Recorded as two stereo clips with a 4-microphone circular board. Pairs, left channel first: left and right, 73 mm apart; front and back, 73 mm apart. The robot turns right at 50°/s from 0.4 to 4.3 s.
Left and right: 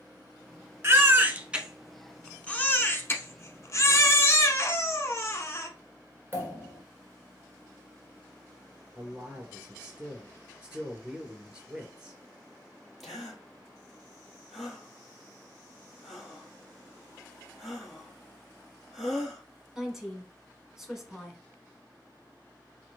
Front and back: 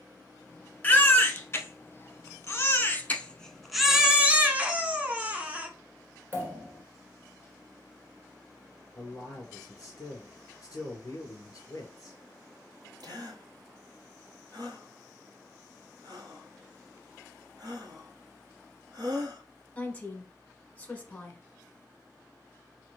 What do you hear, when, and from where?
0.8 s a baby crying: 55° right, 0.6 m; by 5.7 s 120° left, 0.6 m
6.3 s a pop: 135° right, 1.3 m
8.9 s a man speaking: 20° right, 2.5 m
13.0 s a gasp: 175° right, 1.1 m
19.8 s a woman speaking: 10° right, 1.0 m